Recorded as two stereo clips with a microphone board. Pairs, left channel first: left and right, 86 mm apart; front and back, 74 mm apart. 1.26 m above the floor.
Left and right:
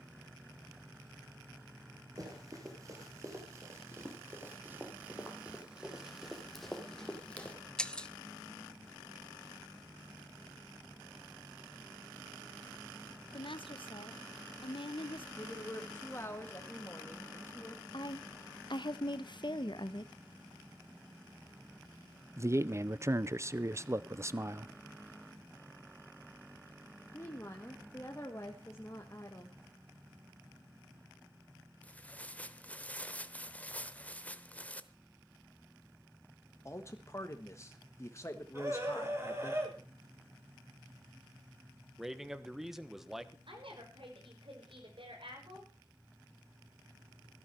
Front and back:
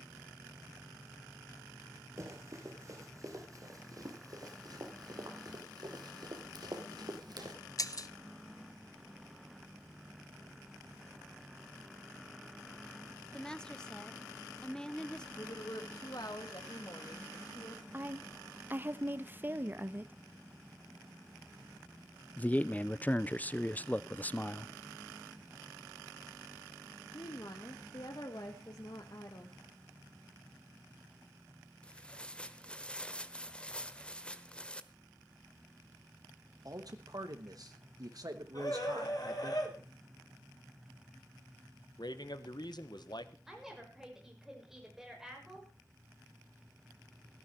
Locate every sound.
2.2 s running footsteps: 135° right, 4 m; by 7.6 s 165° left, 3 m
7.8 s breaking glass: 10° left, 0.7 m
13.3 s a woman speaking: 80° left, 0.8 m
15.4 s a woman speaking: 30° left, 2 m
17.9 s a woman speaking: 120° left, 1.0 m
22.4 s a man speaking: 55° right, 0.5 m
27.1 s a woman speaking: 30° left, 1.7 m
31.8 s tearing paper: 50° left, 1.0 m
36.6 s a man speaking: 145° left, 1.3 m
38.5 s a scream: 35° right, 6 m
42.0 s a man speaking: 5° right, 1.3 m
43.5 s a woman speaking: 95° right, 6.5 m